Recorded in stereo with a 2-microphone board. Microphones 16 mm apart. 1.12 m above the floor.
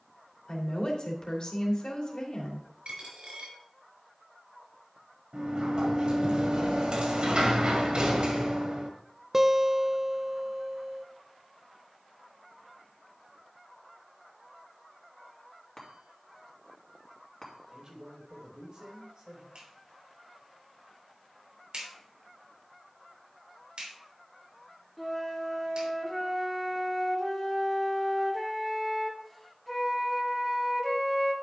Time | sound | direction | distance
0.5 | a woman speaking | 50° left (ahead or behind) | 3 m
2.9 | a dropped coin | 75° right (ahead or behind) | 4.5 m
5.3 | a sliding door | 65° right (ahead or behind) | 2 m
9.3 | a guitar | 20° right (ahead or behind) | 0.6 m
15.8 | a chime | 30° left (ahead or behind) | 2.5 m
17.7 | a man speaking | 45° right (ahead or behind) | 4.5 m
19.6 | a clap | 55° right (ahead or behind) | 3 m
25.0 | a flute | 10° left (ahead or behind) | 1.7 m